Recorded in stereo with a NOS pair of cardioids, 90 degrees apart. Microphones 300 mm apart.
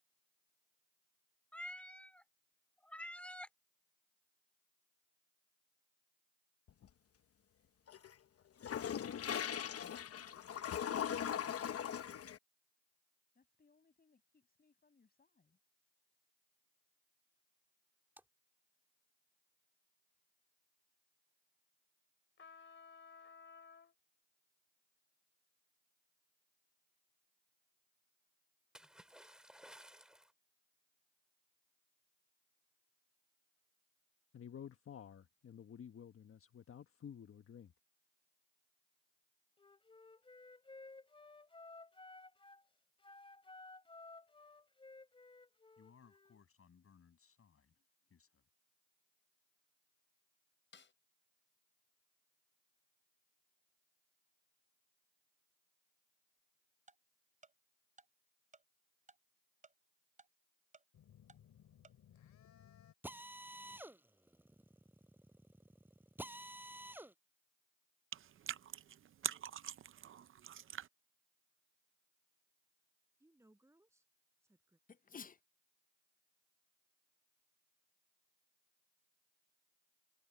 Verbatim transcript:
That's the only thing that keeps me from your side. And he rode far in the woody wilderness without food or drink. You are, of course, on Bernard's side, he said. You know, girls, said Griffin.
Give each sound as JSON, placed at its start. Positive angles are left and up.
{"t": 1.5, "sound": "a cat meowing", "azimuth_deg": 5}
{"t": 6.7, "sound": "a toilet flushing", "azimuth_deg": 50}
{"t": 13.3, "sound": "a woman speaking", "azimuth_deg": 30}
{"t": 18.2, "sound": "a splash", "azimuth_deg": -5}
{"t": 22.4, "sound": "a trumpet", "azimuth_deg": 40}
{"t": 28.8, "sound": "a splash", "azimuth_deg": -5}
{"t": 34.3, "sound": "a man speaking", "azimuth_deg": 45}
{"t": 39.6, "sound": "a flute", "azimuth_deg": 15}
{"t": 45.8, "sound": "a man speaking", "azimuth_deg": 50}
{"t": 50.7, "sound": "a snare drum", "azimuth_deg": 40}
{"t": 56.9, "sound": "ticking", "azimuth_deg": -25}
{"t": 60.9, "sound": "a phone buzzing", "azimuth_deg": 70}
{"t": 63.0, "sound": "a drill", "azimuth_deg": -5}
{"t": 68.1, "sound": "chewing", "azimuth_deg": -45}
{"t": 73.2, "sound": "a woman speaking", "azimuth_deg": -10}
{"t": 74.9, "sound": "a sneeze", "azimuth_deg": 30}